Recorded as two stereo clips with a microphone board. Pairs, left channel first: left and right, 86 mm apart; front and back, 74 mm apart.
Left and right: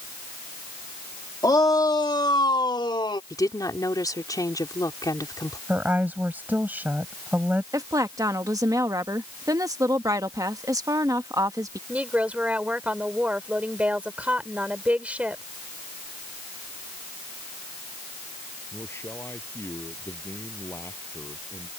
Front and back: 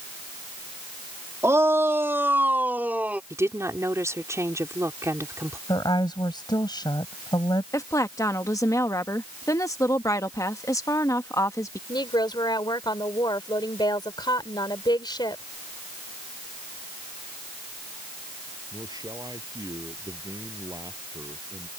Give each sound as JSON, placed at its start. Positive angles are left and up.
{"t": 1.4, "sound": "a shout", "azimuth_deg": 130}
{"t": 3.3, "sound": "a woman speaking", "azimuth_deg": 130}
{"t": 5.7, "sound": "a woman speaking", "azimuth_deg": -20}
{"t": 7.7, "sound": "a woman speaking", "azimuth_deg": -45}
{"t": 11.9, "sound": "a woman speaking", "azimuth_deg": -15}
{"t": 18.7, "sound": "a man speaking", "azimuth_deg": 150}